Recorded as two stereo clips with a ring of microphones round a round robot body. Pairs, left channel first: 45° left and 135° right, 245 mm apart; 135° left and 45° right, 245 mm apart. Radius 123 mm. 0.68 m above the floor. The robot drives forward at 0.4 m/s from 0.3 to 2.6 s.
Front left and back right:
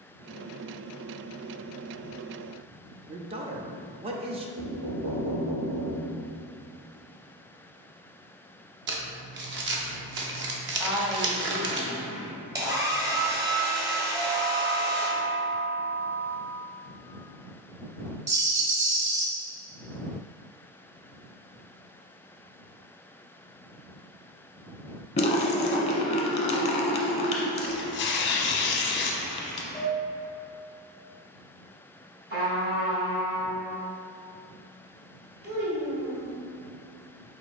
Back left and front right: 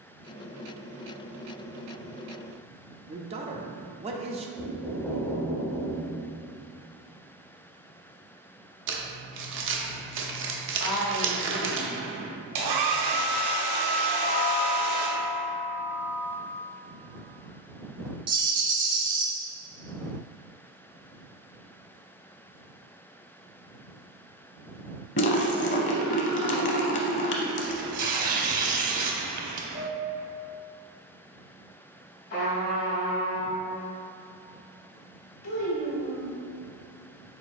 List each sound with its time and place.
3.1 s a man speaking: 90° right, 0.5 m
4.6 s knocking: 140° right, 1.9 m
8.9 s crumpling: 90° right, 0.7 m
10.8 s a woman speaking: 140° left, 1.1 m
12.6 s a hair dryer: 60° right, 0.9 m
14.1 s a chime: 150° left, 0.7 m
18.3 s a rattle: 100° right, 0.6 m
25.2 s a splash: 105° left, 0.8 m
27.6 s tearing paper: 5° left, 0.5 m
29.7 s a piano: 60° right, 1.4 m
32.3 s a trumpet: 175° right, 1.8 m
35.4 s a child speaking: 175° left, 1.5 m